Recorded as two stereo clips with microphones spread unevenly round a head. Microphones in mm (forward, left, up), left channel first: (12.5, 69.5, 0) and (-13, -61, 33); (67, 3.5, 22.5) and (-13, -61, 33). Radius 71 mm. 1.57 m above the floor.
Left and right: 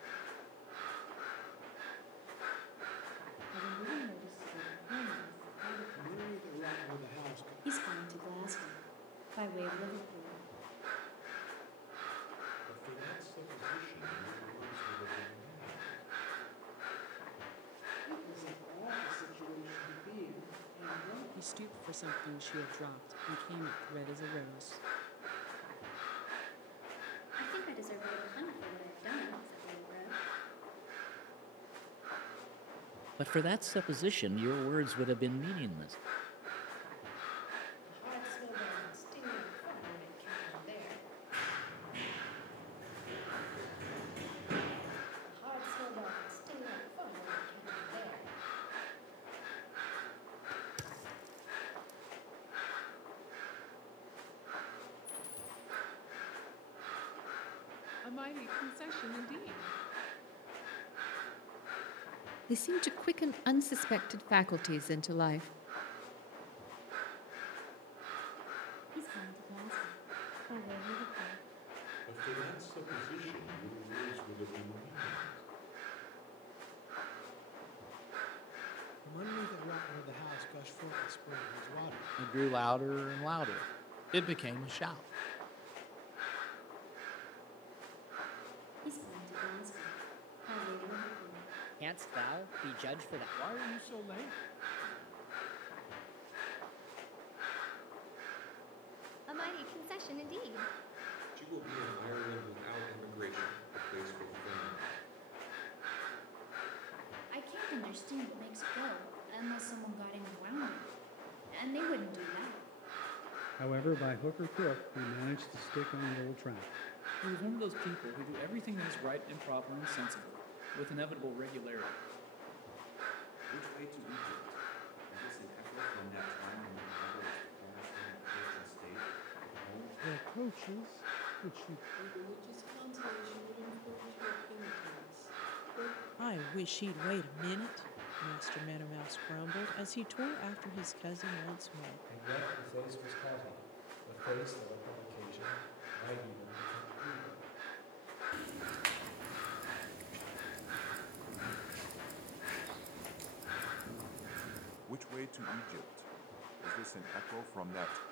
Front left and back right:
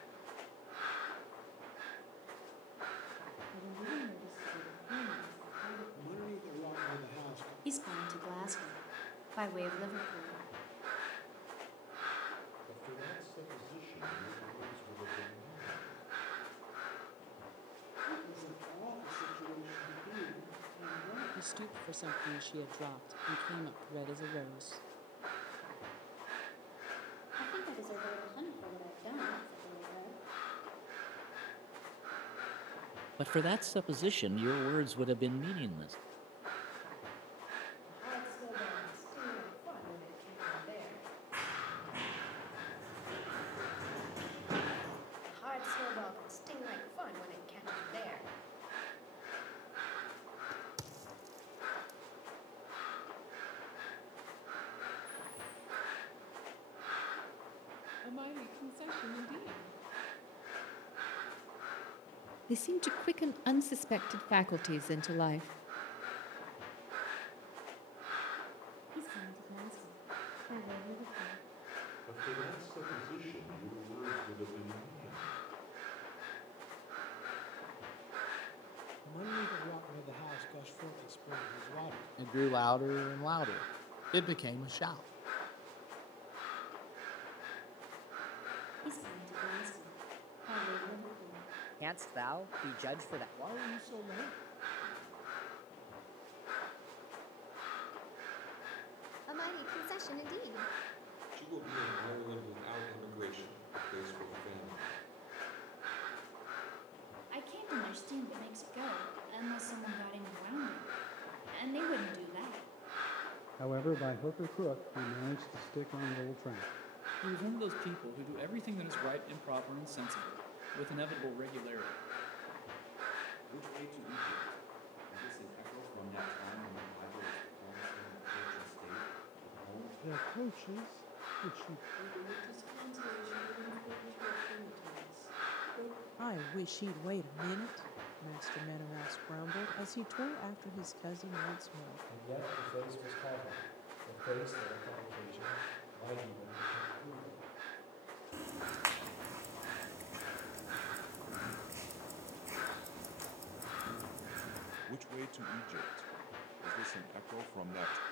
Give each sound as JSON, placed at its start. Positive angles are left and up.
{"t": 3.5, "sound": "a woman speaking", "azimuth_deg": -160, "distance_m": 4.0}
{"t": 6.0, "sound": "a man speaking", "azimuth_deg": 45, "distance_m": 3.5}
{"t": 7.7, "sound": "a woman speaking", "azimuth_deg": -55, "distance_m": 4.0}
{"t": 12.7, "sound": "a man speaking", "azimuth_deg": 90, "distance_m": 6.0}
{"t": 18.1, "sound": "a woman speaking", "azimuth_deg": 45, "distance_m": 4.5}
{"t": 21.4, "sound": "a woman speaking", "azimuth_deg": -95, "distance_m": 1.0}
{"t": 27.4, "sound": "a woman speaking", "azimuth_deg": 100, "distance_m": 4.5}
{"t": 33.2, "sound": "a man speaking", "azimuth_deg": -125, "distance_m": 0.5}
{"t": 37.9, "sound": "a woman speaking", "azimuth_deg": 115, "distance_m": 8.0}
{"t": 41.3, "sound": "running footsteps", "azimuth_deg": -70, "distance_m": 9.5}
{"t": 45.3, "sound": "a woman speaking", "azimuth_deg": -50, "distance_m": 7.0}
{"t": 50.5, "sound": "a crack", "azimuth_deg": -90, "distance_m": 2.0}
{"t": 55.0, "sound": "a dropped coin", "azimuth_deg": 150, "distance_m": 5.5}
{"t": 58.0, "sound": "a woman speaking", "azimuth_deg": 165, "distance_m": 2.5}
{"t": 62.5, "sound": "a woman speaking", "azimuth_deg": 50, "distance_m": 0.8}
{"t": 69.0, "sound": "a woman speaking", "azimuth_deg": -150, "distance_m": 2.5}
{"t": 72.1, "sound": "a man speaking", "azimuth_deg": 125, "distance_m": 6.0}
{"t": 79.0, "sound": "a man speaking", "azimuth_deg": 80, "distance_m": 2.0}
{"t": 82.2, "sound": "a man speaking", "azimuth_deg": -15, "distance_m": 0.9}
{"t": 88.8, "sound": "a woman speaking", "azimuth_deg": -120, "distance_m": 4.0}
{"t": 91.8, "sound": "a man speaking", "azimuth_deg": -80, "distance_m": 0.7}
{"t": 93.4, "sound": "a man speaking", "azimuth_deg": 155, "distance_m": 3.0}
{"t": 99.3, "sound": "a woman speaking", "azimuth_deg": -20, "distance_m": 2.0}
{"t": 101.4, "sound": "a man speaking", "azimuth_deg": -120, "distance_m": 5.5}
{"t": 107.3, "sound": "a woman speaking", "azimuth_deg": -135, "distance_m": 4.0}
{"t": 113.6, "sound": "a man speaking", "azimuth_deg": 105, "distance_m": 1.0}
{"t": 117.2, "sound": "a man speaking", "azimuth_deg": -135, "distance_m": 2.0}
{"t": 123.5, "sound": "a man speaking", "azimuth_deg": 65, "distance_m": 5.0}
{"t": 130.0, "sound": "a man speaking", "azimuth_deg": 45, "distance_m": 0.5}
{"t": 132.0, "sound": "a woman speaking", "azimuth_deg": -145, "distance_m": 4.0}
{"t": 136.2, "sound": "a woman speaking", "azimuth_deg": 75, "distance_m": 0.5}
{"t": 142.1, "sound": "a man speaking", "azimuth_deg": 90, "distance_m": 9.0}
{"t": 148.3, "sound": "ticking", "azimuth_deg": -80, "distance_m": 3.5}
{"t": 154.9, "sound": "a man speaking", "azimuth_deg": -175, "distance_m": 1.0}